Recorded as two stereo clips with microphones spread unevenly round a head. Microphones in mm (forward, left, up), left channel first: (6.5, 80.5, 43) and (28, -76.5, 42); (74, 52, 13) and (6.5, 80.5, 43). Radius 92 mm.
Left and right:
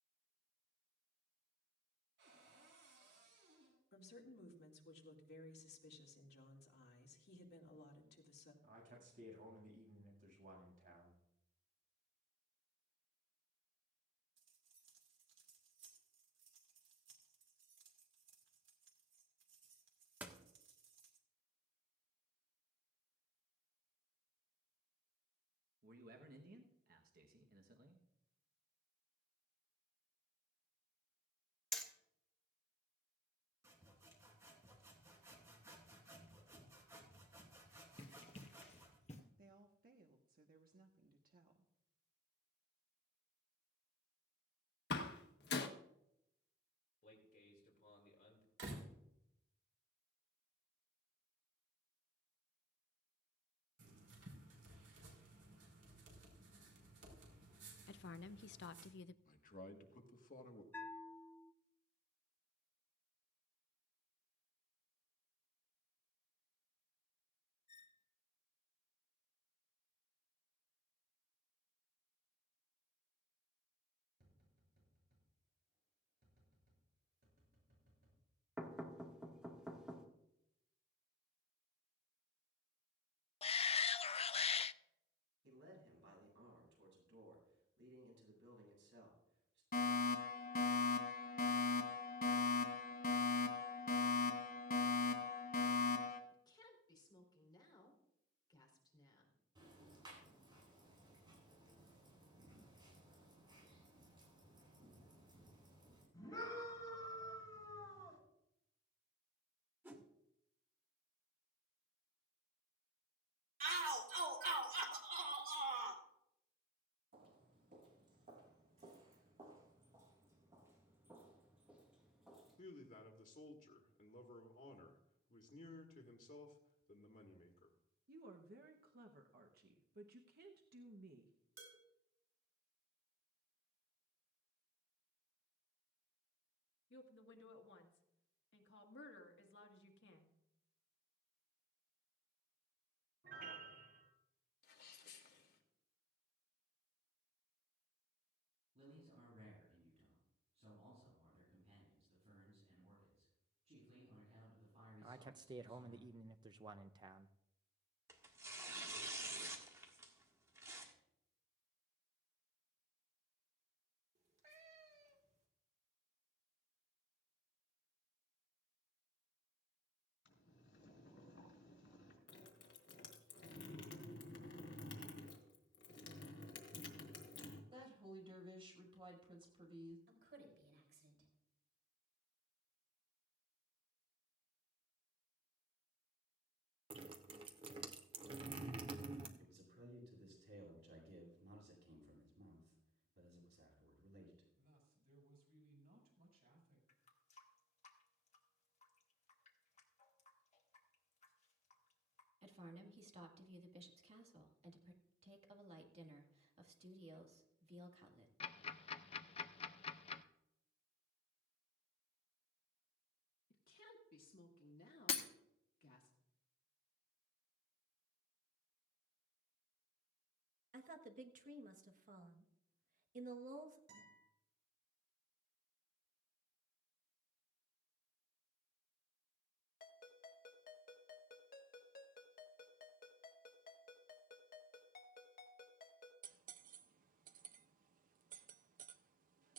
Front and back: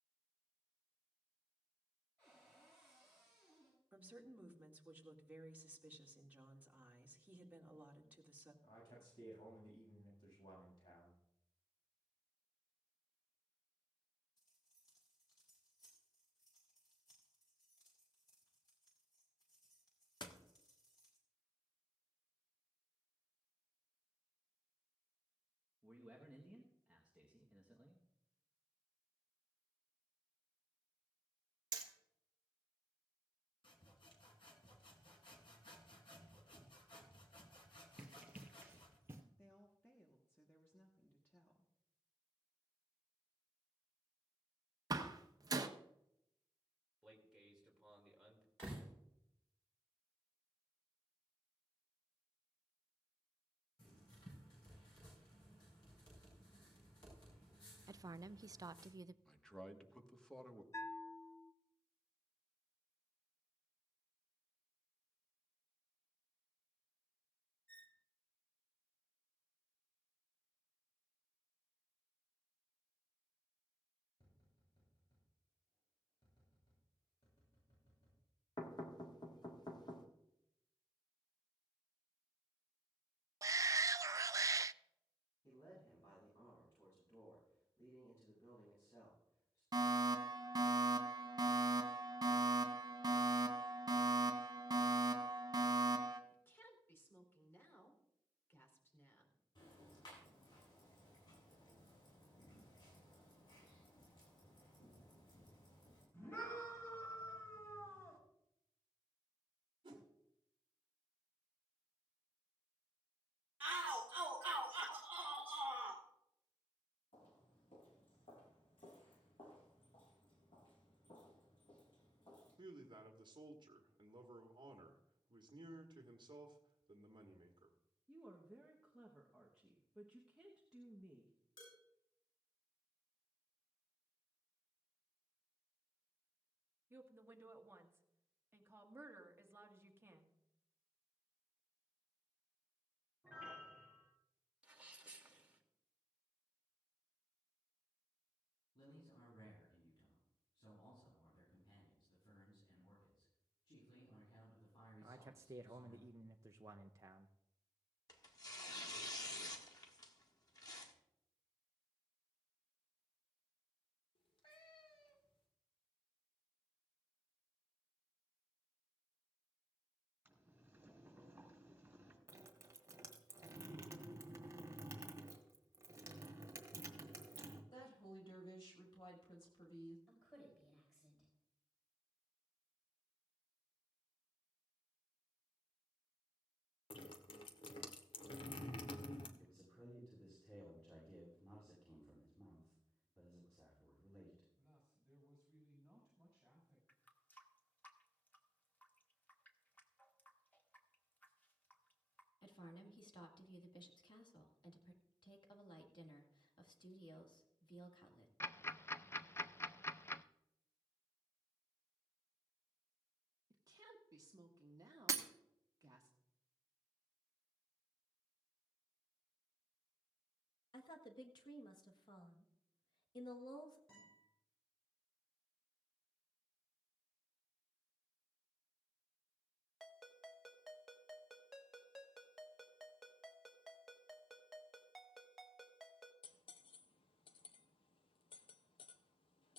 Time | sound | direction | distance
2.2 | a cupboard door | 90° right | 8.5 m
3.9 | a woman speaking | 85° left | 2.5 m
8.6 | a man speaking | 45° right | 7.5 m
14.4 | keys jangling | 85° right | 2 m
20.2 | a door slam | straight ahead | 1.6 m
25.8 | a man speaking | 115° right | 1.2 m
31.7 | hammering | 175° right | 1.4 m
33.6 | sawing | 10° right | 3.5 m
38.0 | running footsteps | 135° left | 1.3 m
39.4 | a woman speaking | 70° right | 1.2 m
44.9 | a door slam | 120° left | 1.3 m
47.0 | a man speaking | 65° left | 2.5 m
48.6 | a door slam | 105° right | 3.5 m
53.8 | writing | 80° right | 5 m
57.9 | a woman speaking | 115° left | 0.5 m
59.2 | a man speaking | 60° left | 1.6 m
60.7 | a bell | 35° left | 0.7 m
67.7 | a squeak | 50° left | 0.7 m
74.2 | tapping | 55° right | 8 m
78.6 | knocking | 5° left | 1.9 m
83.4 | a shout | 100° left | 0.5 m
85.4 | a man speaking | 85° right | 8.5 m
89.7 | a fire alarm | 115° left | 2.5 m
96.3 | a woman speaking | 35° left | 4 m
99.5 | ticking | 20° right | 10 m
106.1 | a scream | 30° left | 9 m
109.8 | a whoosh | 160° right | 2 m
113.6 | a shout | 120° right | 3 m
117.1 | footsteps | 45° right | 4 m
122.6 | a man speaking | 130° left | 1.6 m
128.1 | a woman speaking | 110° right | 1.0 m
131.6 | dishes clattering | 55° right | 8 m
136.9 | a woman speaking | 100° left | 1.8 m
143.2 | a piano | 115° right | 9 m
144.6 | a sneeze | 80° left | 3 m
148.8 | a man speaking | 30° right | 9 m
155.0 | a man speaking | 135° right | 0.5 m
158.1 | tearing paper | 10° right | 1.8 m
164.2 | a cat meowing | 35° right | 2.0 m
170.2 | boiling | 90° left | 4 m
172.3 | dripping | 115° left | 2 m
177.7 | a woman speaking | 25° right | 6 m
180.1 | a woman speaking | 105° right | 3.5 m
186.9 | dripping | 35° right | 1.0 m
189.4 | a man speaking | 105° right | 8.5 m
194.6 | a man speaking | 115° right | 6.5 m
196.9 | a running tap | 50° left | 1.7 m
202.4 | a woman speaking | 30° right | 2 m
208.4 | ticking | 45° left | 0.5 m
213.5 | a woman speaking | 110° left | 1.4 m
215.1 | breaking glass | 155° left | 0.8 m
220.7 | a woman speaking | 40° right | 1.4 m
223.9 | a guitar | 110° right | 7.5 m
229.8 | a ringtone | 65° left | 1.6 m
236.2 | cutlery clinking | 45° right | 0.6 m